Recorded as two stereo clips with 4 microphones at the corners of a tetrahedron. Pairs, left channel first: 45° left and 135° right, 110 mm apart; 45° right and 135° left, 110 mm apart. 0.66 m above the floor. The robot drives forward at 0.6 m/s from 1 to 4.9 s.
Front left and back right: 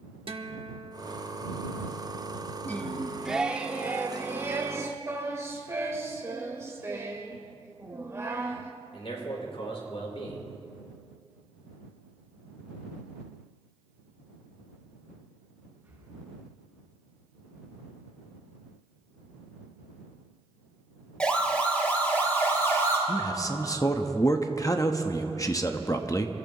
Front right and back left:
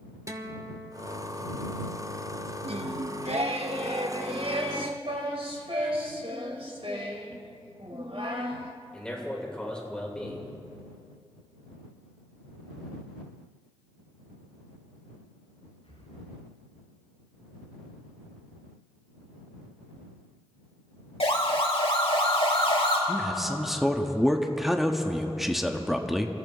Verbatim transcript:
And therefore the cause of well-being. You have some sort of work cut out for you, she said abruptly.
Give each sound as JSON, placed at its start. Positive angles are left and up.
{"t": 0.3, "sound": "a guitar", "azimuth_deg": -165, "distance_m": 0.9}
{"t": 2.6, "sound": "singing", "azimuth_deg": 115, "distance_m": 0.6}
{"t": 8.9, "sound": "a man speaking", "azimuth_deg": 35, "distance_m": 3.0}
{"t": 15.8, "sound": "breathing", "azimuth_deg": -60, "distance_m": 3.5}
{"t": 21.2, "sound": "a siren", "azimuth_deg": -35, "distance_m": 2.5}
{"t": 23.1, "sound": "a man speaking", "azimuth_deg": 50, "distance_m": 0.8}